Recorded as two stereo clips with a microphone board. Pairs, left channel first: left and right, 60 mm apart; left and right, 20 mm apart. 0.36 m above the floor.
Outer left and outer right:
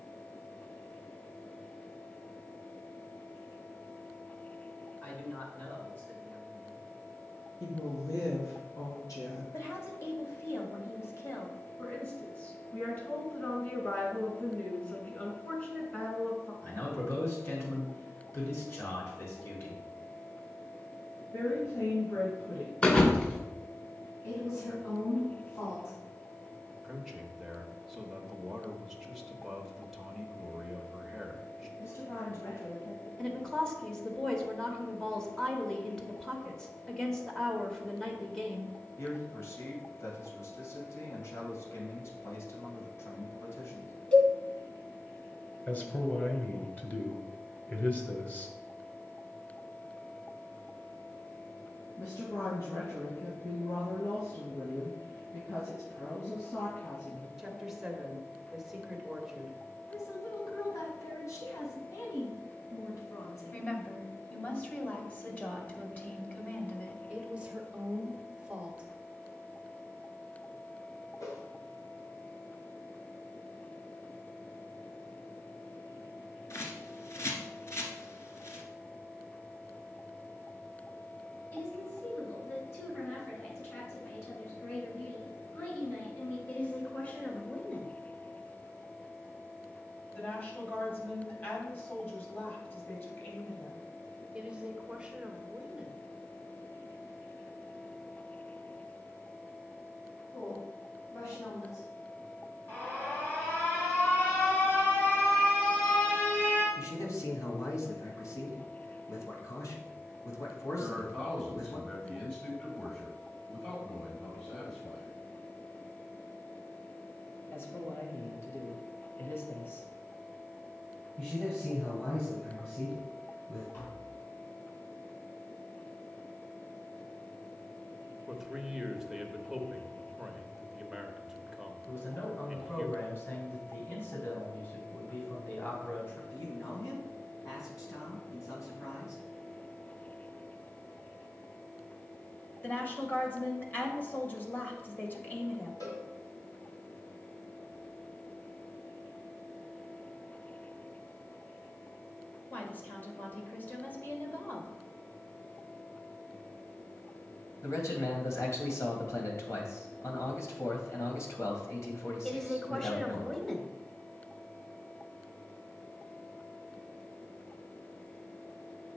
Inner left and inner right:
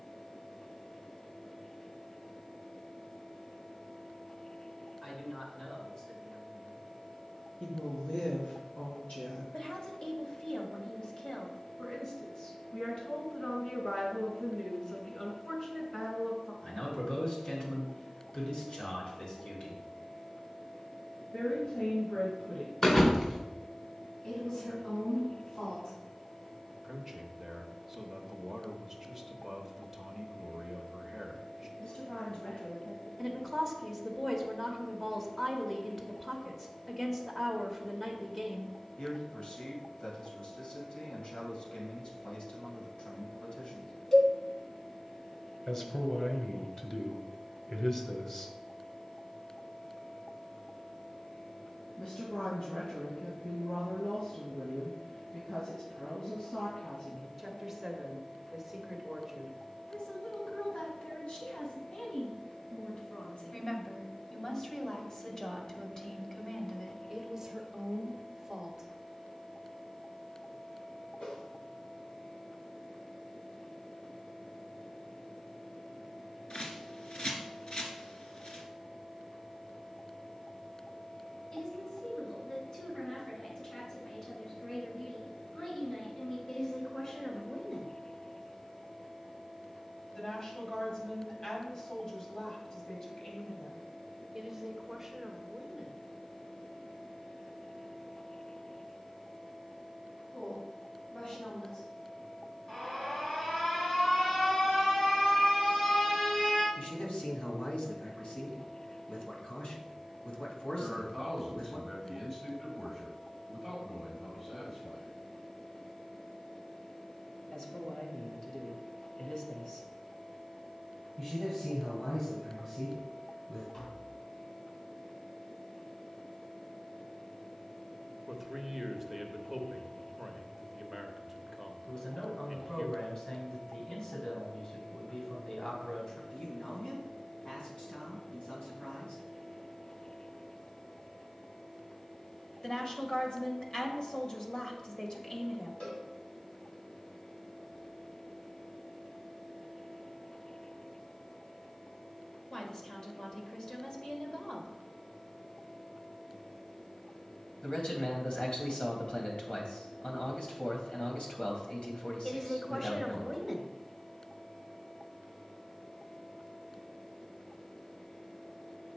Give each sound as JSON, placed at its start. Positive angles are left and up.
{"t": 5.0, "sound": "a man speaking", "side_deg": 40, "distance_m": 2.5}
{"t": 7.6, "sound": "a woman speaking", "side_deg": 75, "distance_m": 4.0}
{"t": 9.5, "sound": "a woman speaking", "side_deg": 50, "distance_m": 1.9}
{"t": 11.8, "sound": "a woman speaking", "side_deg": 35, "distance_m": 3.0}
{"t": 16.6, "sound": "a man speaking", "side_deg": 50, "distance_m": 3.5}
{"t": 21.3, "sound": "a woman speaking", "side_deg": 60, "distance_m": 2.0}
{"t": 22.8, "sound": "a thud", "side_deg": 25, "distance_m": 1.6}
{"t": 24.2, "sound": "a woman speaking", "side_deg": 55, "distance_m": 2.5}
{"t": 26.8, "sound": "a man speaking", "side_deg": 0, "distance_m": 1.0}
{"t": 31.8, "sound": "a woman speaking", "side_deg": 60, "distance_m": 1.9}
{"t": 33.2, "sound": "a woman speaking", "side_deg": 10, "distance_m": 1.4}
{"t": 39.0, "sound": "a man speaking", "side_deg": 50, "distance_m": 2.5}
{"t": 44.1, "sound": "a cowbell", "side_deg": 25, "distance_m": 2.5}
{"t": 45.7, "sound": "a man speaking", "side_deg": 25, "distance_m": 1.5}
{"t": 52.0, "sound": "a woman speaking", "side_deg": 60, "distance_m": 2.5}
{"t": 57.4, "sound": "a woman speaking", "side_deg": -5, "distance_m": 1.5}
{"t": 59.9, "sound": "a woman speaking", "side_deg": 65, "distance_m": 2.5}
{"t": 63.5, "sound": "a woman speaking", "side_deg": 30, "distance_m": 1.7}
{"t": 67.1, "sound": "a woman speaking", "side_deg": -20, "distance_m": 1.3}
{"t": 71.2, "sound": "a whoosh", "side_deg": 70, "distance_m": 2.5}
{"t": 76.5, "sound": "a bird", "side_deg": 55, "distance_m": 1.4}
{"t": 81.5, "sound": "a woman speaking", "side_deg": 40, "distance_m": 3.0}
{"t": 86.5, "sound": "a woman speaking", "side_deg": 25, "distance_m": 1.3}
{"t": 90.2, "sound": "a woman speaking", "side_deg": 35, "distance_m": 2.5}
{"t": 94.3, "sound": "a woman speaking", "side_deg": -15, "distance_m": 1.1}
{"t": 100.3, "sound": "a woman speaking", "side_deg": 60, "distance_m": 3.0}
{"t": 102.7, "sound": "an alarm", "side_deg": 35, "distance_m": 2.5}
{"t": 106.8, "sound": "a man speaking", "side_deg": 65, "distance_m": 2.0}
{"t": 110.8, "sound": "a man speaking", "side_deg": 30, "distance_m": 1.9}
{"t": 117.5, "sound": "a man speaking", "side_deg": 45, "distance_m": 2.0}
{"t": 121.2, "sound": "a man speaking", "side_deg": 30, "distance_m": 2.0}
{"t": 123.7, "sound": "tapping", "side_deg": 45, "distance_m": 3.5}
{"t": 128.3, "sound": "a man speaking", "side_deg": -10, "distance_m": 0.9}
{"t": 131.9, "sound": "a man speaking", "side_deg": 40, "distance_m": 2.5}
{"t": 136.3, "sound": "a man speaking", "side_deg": 70, "distance_m": 2.5}
{"t": 142.6, "sound": "a woman speaking", "side_deg": 35, "distance_m": 1.6}
{"t": 145.8, "sound": "a cowbell", "side_deg": 65, "distance_m": 1.9}
{"t": 152.5, "sound": "a woman speaking", "side_deg": 35, "distance_m": 1.6}
{"t": 157.6, "sound": "a man speaking", "side_deg": 55, "distance_m": 2.0}
{"t": 162.2, "sound": "a woman speaking", "side_deg": 10, "distance_m": 1.4}